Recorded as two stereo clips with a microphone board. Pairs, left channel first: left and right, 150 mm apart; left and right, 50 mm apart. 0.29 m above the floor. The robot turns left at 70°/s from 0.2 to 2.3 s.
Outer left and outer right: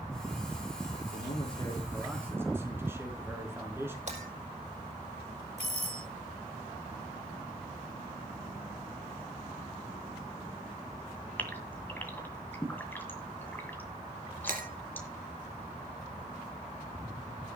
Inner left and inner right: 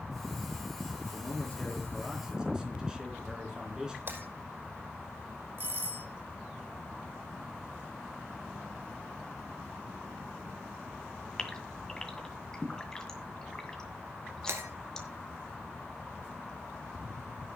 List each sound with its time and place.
1.1 s a man speaking: 65° left, 3.5 m; by 4.0 s 15° right, 3.5 m
4.1 s breaking glass: 55° right (ahead or behind), 5 m
5.6 s a doorbell: 50° right (ahead or behind), 2.5 m
11.4 s a gasp: 15° left (ahead or behind), 2 m
14.5 s breaking glass: 65° right (ahead or behind), 2.5 m